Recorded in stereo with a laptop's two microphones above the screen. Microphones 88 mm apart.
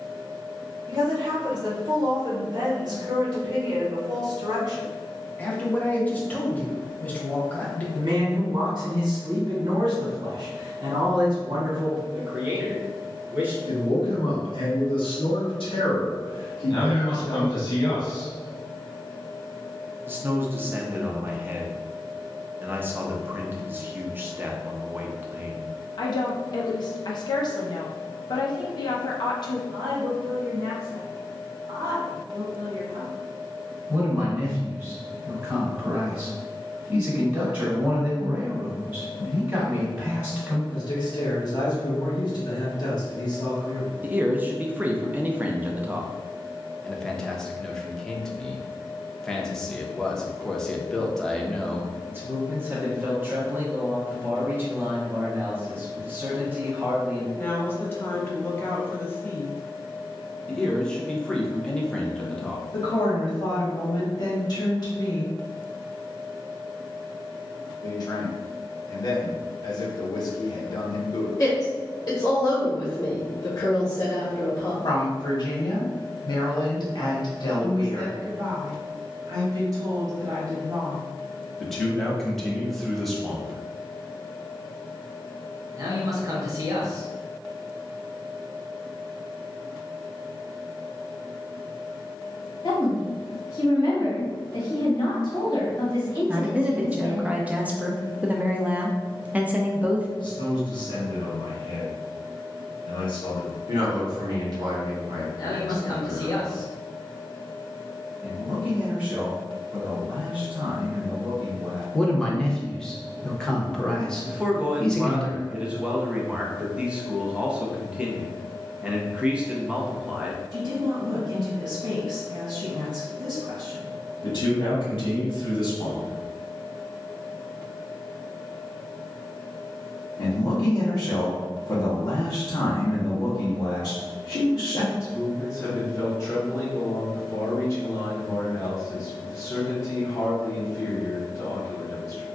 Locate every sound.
0.9 s a woman speaking: 55° right (ahead or behind), 1.0 m
5.4 s a man speaking: 20° left (ahead or behind), 0.7 m
7.9 s a man speaking: 60° right (ahead or behind), 1.2 m
12.1 s a man speaking: 20° right (ahead or behind), 0.7 m
13.7 s a man speaking: 75° left (ahead or behind), 1.1 m
16.7 s a man speaking: 60° left (ahead or behind), 1.3 m
20.1 s a man speaking: 25° right (ahead or behind), 0.6 m
26.0 s a woman speaking: 55° left (ahead or behind), 0.6 m
29.7 s a woman speaking: 45° right (ahead or behind), 0.6 m
33.9 s a man speaking: 25° right (ahead or behind), 1.2 m
40.7 s a man speaking: 55° left (ahead or behind), 1.1 m
44.0 s a man speaking: 20° right (ahead or behind), 0.5 m
46.8 s a man speaking: 5° left (ahead or behind), 0.7 m
52.1 s a man speaking: 25° right (ahead or behind), 0.8 m
57.4 s a woman speaking: 25° left (ahead or behind), 0.9 m
60.5 s a man speaking: 10° left (ahead or behind), 0.5 m
62.7 s a woman speaking: 50° left (ahead or behind), 1.1 m
67.8 s a man speaking: 50° left (ahead or behind), 0.8 m
71.4 s a woman speaking: 45° left (ahead or behind), 1.0 m
74.8 s a woman speaking: 55° left (ahead or behind), 1.0 m
77.6 s a woman speaking: 45° right (ahead or behind), 1.0 m
81.6 s a man speaking: centre (ahead or behind), 1.0 m
85.8 s a man speaking: 40° right (ahead or behind), 0.7 m
92.6 s a woman speaking: 50° left (ahead or behind), 1.3 m
96.3 s a woman speaking: 15° right (ahead or behind), 0.5 m
100.2 s a man speaking: 60° left (ahead or behind), 1.0 m
103.7 s a man speaking: 45° right (ahead or behind), 0.8 m
105.4 s a man speaking: 45° left (ahead or behind), 1.1 m
108.2 s a man speaking: 15° right (ahead or behind), 0.7 m
111.9 s a man speaking: 5° left (ahead or behind), 0.8 m
114.2 s a man speaking: 15° right (ahead or behind), 0.6 m
120.5 s a woman speaking: 55° right (ahead or behind), 1.4 m
124.2 s a man speaking: 60° left (ahead or behind), 1.3 m
130.2 s a man speaking: 40° left (ahead or behind), 0.7 m
134.9 s a man speaking: 35° left (ahead or behind), 1.3 m